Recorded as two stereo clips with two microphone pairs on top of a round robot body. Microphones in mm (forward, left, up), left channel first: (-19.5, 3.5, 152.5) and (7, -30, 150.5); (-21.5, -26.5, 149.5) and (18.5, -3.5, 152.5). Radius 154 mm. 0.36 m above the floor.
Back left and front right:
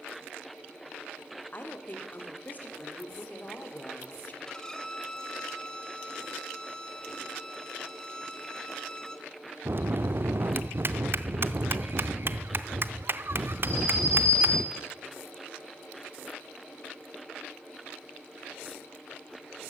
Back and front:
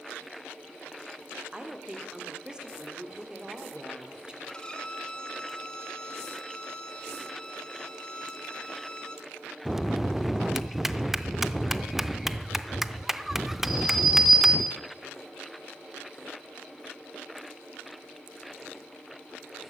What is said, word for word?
I don't think Uncle Christopher would look at all well.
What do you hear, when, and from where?
1.5 s a woman speaking: 100° left, 1.8 m
4.5 s a violin: 175° right, 1.4 m
9.7 s a bell: 55° right, 0.7 m
13.6 s an alarm: 125° left, 5.5 m